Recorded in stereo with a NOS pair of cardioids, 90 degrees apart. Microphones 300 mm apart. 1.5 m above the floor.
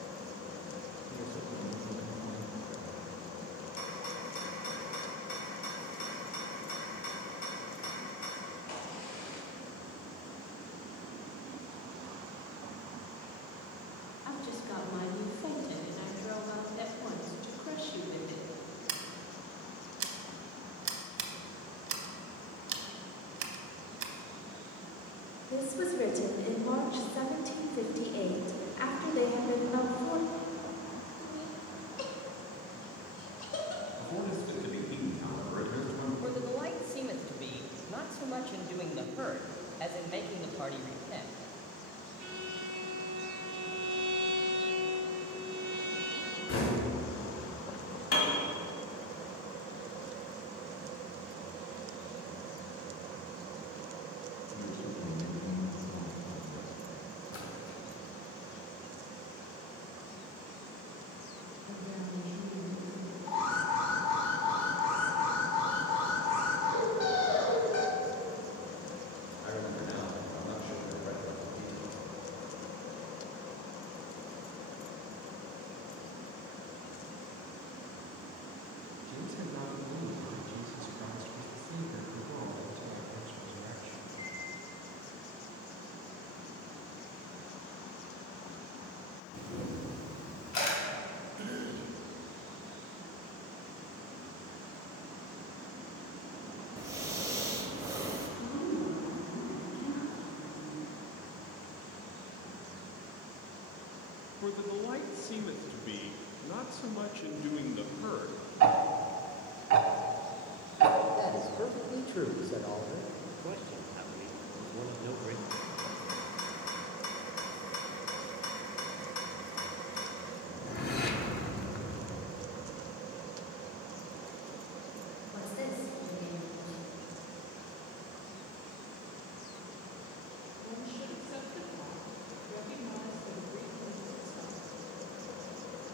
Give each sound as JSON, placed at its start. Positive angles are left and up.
{"t": 1.1, "sound": "a man speaking", "azimuth_deg": 35, "distance_m": 0.8}
{"t": 3.8, "sound": "a rattle", "azimuth_deg": 70, "distance_m": 2.0}
{"t": 8.7, "sound": "a crack", "azimuth_deg": 65, "distance_m": 1.9}
{"t": 14.2, "sound": "a woman speaking", "azimuth_deg": 55, "distance_m": 1.1}
{"t": 18.9, "sound": "scissors", "azimuth_deg": -45, "distance_m": 0.8}
{"t": 25.5, "sound": "a woman speaking", "azimuth_deg": 35, "distance_m": 1.0}
{"t": 31.2, "sound": "laughter", "azimuth_deg": 60, "distance_m": 1.8}
{"t": 34.0, "sound": "a man speaking", "azimuth_deg": 45, "distance_m": 1.5}
{"t": 36.2, "sound": "a man speaking", "azimuth_deg": 5, "distance_m": 0.7}
{"t": 42.2, "sound": "a violin", "azimuth_deg": -60, "distance_m": 0.9}
{"t": 46.5, "sound": "knocking", "azimuth_deg": 45, "distance_m": 1.3}
{"t": 48.1, "sound": "a piano", "azimuth_deg": 50, "distance_m": 1.9}
{"t": 54.5, "sound": "a man speaking", "azimuth_deg": 25, "distance_m": 1.1}
{"t": 57.3, "sound": "a splash", "azimuth_deg": 45, "distance_m": 1.1}
{"t": 61.6, "sound": "a woman speaking", "azimuth_deg": 65, "distance_m": 2.0}
{"t": 63.2, "sound": "an alarm", "azimuth_deg": 60, "distance_m": 0.9}
{"t": 69.4, "sound": "a man speaking", "azimuth_deg": 45, "distance_m": 1.2}
{"t": 79.1, "sound": "a man speaking", "azimuth_deg": -60, "distance_m": 0.9}
{"t": 84.1, "sound": "a microwave", "azimuth_deg": 45, "distance_m": 1.7}
{"t": 89.3, "sound": "a camera shutter", "azimuth_deg": 70, "distance_m": 1.7}
{"t": 91.4, "sound": "a cough", "azimuth_deg": -35, "distance_m": 0.7}
{"t": 96.8, "sound": "breathing", "azimuth_deg": -10, "distance_m": 0.7}
{"t": 98.4, "sound": "a woman speaking", "azimuth_deg": 55, "distance_m": 2.5}
{"t": 104.4, "sound": "a man speaking", "azimuth_deg": 55, "distance_m": 0.6}
{"t": 108.6, "sound": "ticking", "azimuth_deg": -70, "distance_m": 0.7}
{"t": 111.2, "sound": "a man speaking", "azimuth_deg": 15, "distance_m": 0.7}
{"t": 113.3, "sound": "a man speaking", "azimuth_deg": -35, "distance_m": 0.5}
{"t": 115.5, "sound": "a rattle", "azimuth_deg": 70, "distance_m": 1.3}
{"t": 120.5, "sound": "a whoosh", "azimuth_deg": 35, "distance_m": 0.7}
{"t": 125.3, "sound": "a woman speaking", "azimuth_deg": 70, "distance_m": 2.0}
{"t": 130.6, "sound": "a woman speaking", "azimuth_deg": 20, "distance_m": 0.7}